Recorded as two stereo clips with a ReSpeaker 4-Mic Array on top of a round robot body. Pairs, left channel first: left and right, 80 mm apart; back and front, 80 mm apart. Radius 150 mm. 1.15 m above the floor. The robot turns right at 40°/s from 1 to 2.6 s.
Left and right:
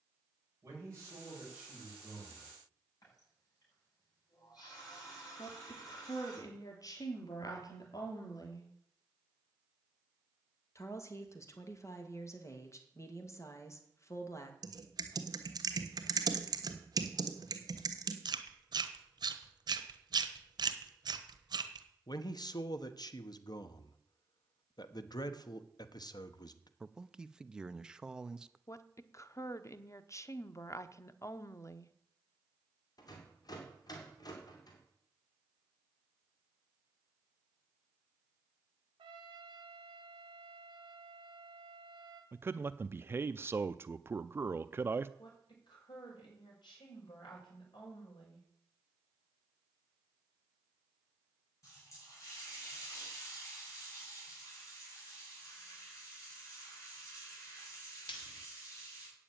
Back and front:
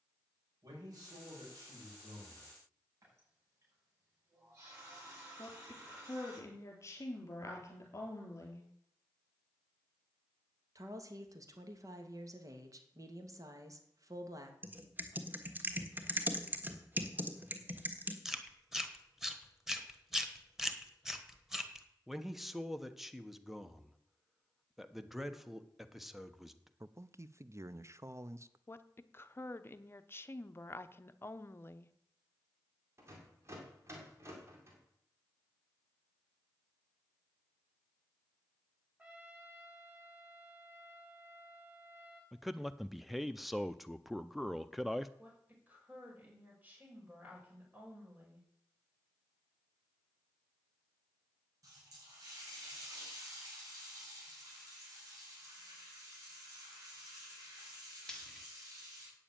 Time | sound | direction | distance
0.6 | a man speaking | 35° right | 7 m
3.0 | a running tap | 50° left | 8 m
5.4 | a woman speaking | 130° left | 3 m
10.8 | a woman speaking | 40° left | 2 m
14.6 | typing on a keyboard | 65° right | 1.5 m
18.2 | chewing | 85° right | 1.3 m
22.1 | a man speaking | 85° left | 1.2 m
26.8 | a man speaking | 15° right | 0.7 m
28.7 | a woman speaking | 130° left | 0.9 m
33.0 | a rattle | 55° left | 2.5 m
39.0 | a trumpet | 75° right | 1.0 m
42.3 | a man speaking | 85° right | 0.6 m
45.2 | a woman speaking | 65° left | 6 m
51.6 | a running tap | 45° left | 6 m
58.1 | frying | 95° left | 1.2 m